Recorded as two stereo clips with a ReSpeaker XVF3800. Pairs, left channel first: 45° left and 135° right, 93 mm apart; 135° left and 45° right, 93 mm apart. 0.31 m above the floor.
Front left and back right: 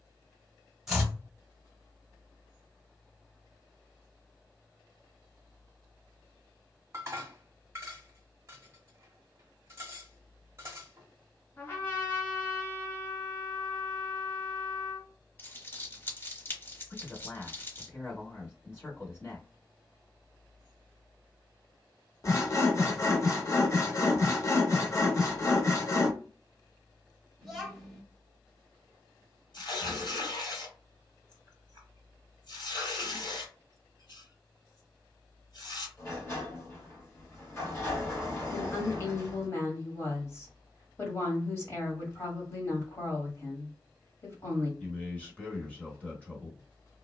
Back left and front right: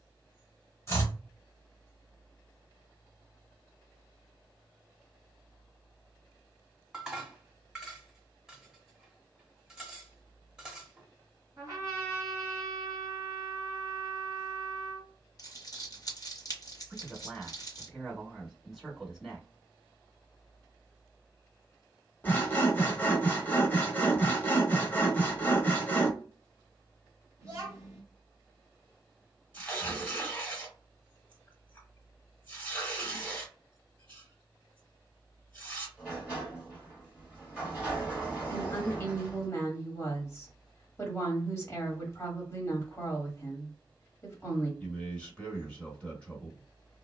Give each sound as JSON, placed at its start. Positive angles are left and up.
{"t": 0.9, "sound": "chopping", "azimuth_deg": 150, "distance_m": 1.0}
{"t": 6.9, "sound": "dishes clattering", "azimuth_deg": -125, "distance_m": 0.8}
{"t": 11.6, "sound": "a trumpet", "azimuth_deg": -10, "distance_m": 1.6}
{"t": 15.4, "sound": "crumpling", "azimuth_deg": 105, "distance_m": 1.1}
{"t": 16.9, "sound": "a man speaking", "azimuth_deg": 50, "distance_m": 1.1}
{"t": 22.2, "sound": "sawing", "azimuth_deg": 75, "distance_m": 0.7}
{"t": 27.4, "sound": "a child speaking", "azimuth_deg": -45, "distance_m": 1.2}
{"t": 29.5, "sound": "tearing paper", "azimuth_deg": 65, "distance_m": 1.3}
{"t": 36.0, "sound": "a sliding door", "azimuth_deg": 20, "distance_m": 1.7}
{"t": 38.5, "sound": "a woman speaking", "azimuth_deg": 90, "distance_m": 1.2}
{"t": 44.8, "sound": "a man speaking", "azimuth_deg": 80, "distance_m": 1.2}